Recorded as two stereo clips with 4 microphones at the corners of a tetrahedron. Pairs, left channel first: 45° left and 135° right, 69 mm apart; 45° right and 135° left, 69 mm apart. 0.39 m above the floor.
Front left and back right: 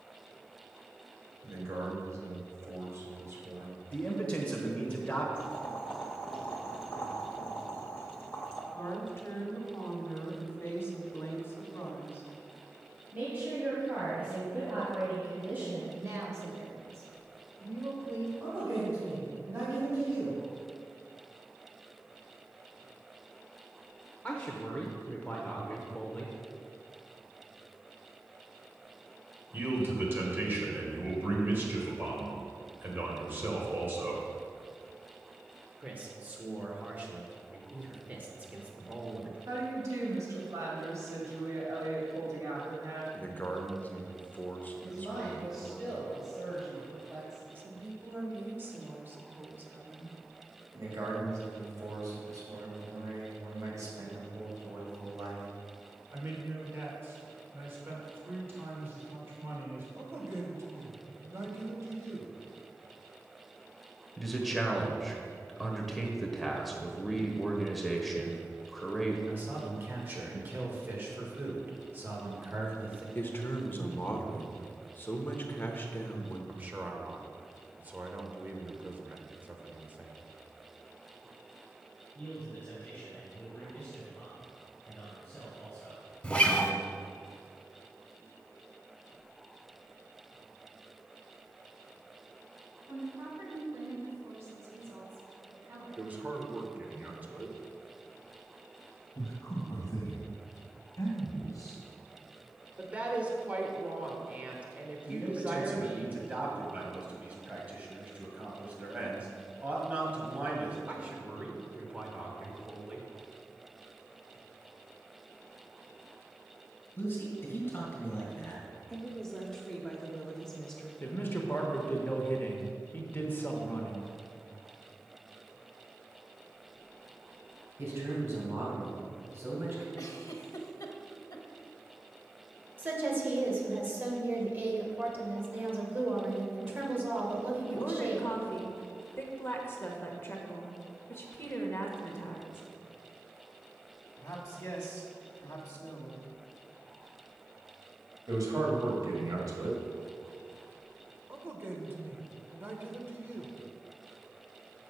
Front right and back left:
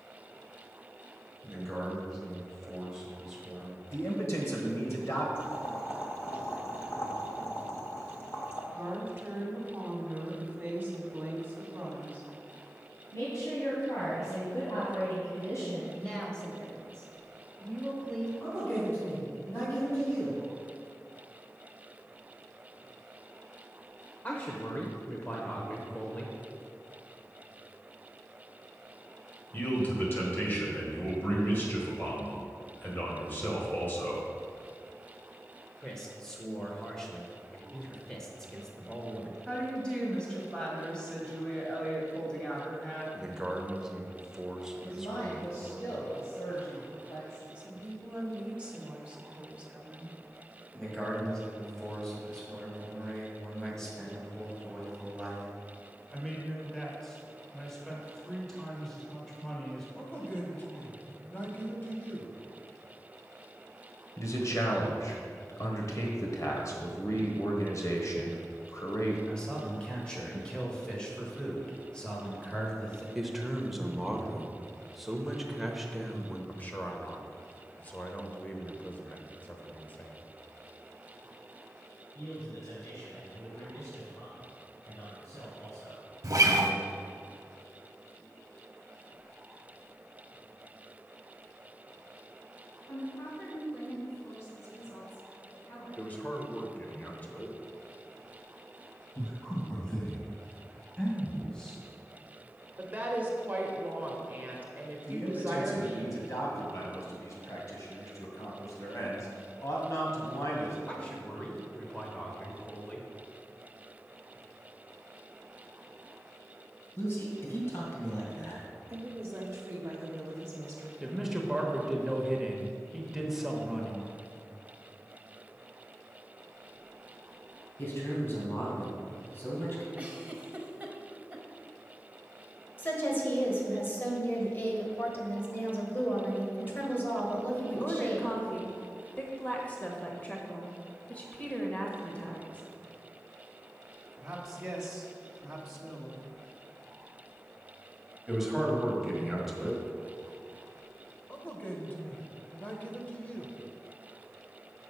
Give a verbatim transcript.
And gardens and forests and swarm. The impotence of the means adopted. Heart turned upon her, face of blank surprise. Make sure your car is in good operating condition. Now, said Jones. You will please. I'll look at it, and I give it to you. I should worry, replied Hagrid coldly. Yield to the temptation, and you will bring mischief upon them, and on yourself also. Chris swore harshly and beat her fists against the bowl. How do you do, Mister Flanders? Said Julia Elliott, holding out her hand. The gardens and the forest. His mind was still a surge of perplexity. Some people are mute, some are supposed to. In the gardens and the forest of this wonderful rain, one might spend a whole joyful life. I made no debts, and I spent three times as much money as what I gave it to you, and I give it to you. It is a challenge to undertake the task of reorganization, create. I saw them capture and kill fish for food. Saw them carve the. His terms are modern. So much cash down when. I'm sure I'm wrong, so I don't believe in the government except for one thing. Yield to the temptation and you will bring mischief upon, and on yourself also. When the property planning forces results, it was hard work getting out to it. Who are they? Animals. But that is quite wrong, Aunt. And if you desire the means adopted by most of these practitioners to accomplish their ends, ought not to blind us. I should worry, replied Hagrid coldly. Lucy, if you talk to me like that. Henry was left free by the will of his mistress. If Mister Barber did no hitting, he did some running. His terms are modern. So much. Such as he is, who has so near the age of Wharton his nails are blue already, and trembles all but looking at the shade. Coffee. Thick black stuff like treacle, which Peter anathematized. Perhaps yes, perhaps no. It was hard work getting out to it. Uncle gave it to me, and I give it to you.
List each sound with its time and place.
1.4 s a man speaking: 150° right, 2 m
3.9 s a man speaking: 25° right, 1.2 m
5.3 s boiling: 5° right, 1.4 m
8.7 s a woman speaking: 85° left, 1.7 m
13.1 s a woman speaking: 80° right, 2 m
15.9 s a woman speaking: 115° right, 1.9 m
18.4 s a man speaking: 95° right, 2.5 m
24.2 s a man speaking: 10° right, 0.9 m
29.5 s a man speaking: 90° right, 1.9 m
35.8 s a man speaking: 115° right, 1.1 m
39.5 s a woman speaking: 115° right, 2.5 m
43.1 s a man speaking: 65° left, 0.9 m
44.8 s a woman speaking: 55° right, 1.7 m
47.5 s a woman speaking: 165° right, 1.3 m
50.7 s a man speaking: 125° right, 2.5 m
56.1 s a man speaking: 125° right, 1.5 m
60.0 s a man speaking: 100° right, 1.7 m
64.2 s a man speaking: 45° right, 1.2 m
69.3 s a man speaking: 110° right, 1.7 m
73.2 s a man speaking: 50° left, 0.9 m
76.5 s a man speaking: 90° right, 1.0 m
82.2 s a man speaking: 25° right, 2.5 m
86.2 s a guitar: 115° left, 0.8 m
92.9 s a woman speaking: 90° right, 3 m
96.0 s a man speaking: 90° right, 1.1 m
99.2 s a man speaking: 25° left, 1.6 m
102.8 s a woman speaking: 170° left, 1.2 m
105.1 s a man speaking: 75° right, 2 m
110.9 s a man speaking: 90° right, 1.5 m
117.0 s a man speaking: straight ahead, 2 m
118.9 s a woman speaking: 115° left, 1.0 m
121.0 s a man speaking: 55° left, 1.1 m
127.8 s a man speaking: 90° right, 2.5 m
130.0 s a giggle: 70° left, 0.7 m
132.8 s a woman speaking: 90° right, 1.5 m
137.7 s a woman speaking: 10° left, 1.2 m
144.2 s a man speaking: 60° left, 1.3 m
148.3 s a man speaking: 140° right, 1.6 m
151.3 s a man speaking: 95° right, 1.1 m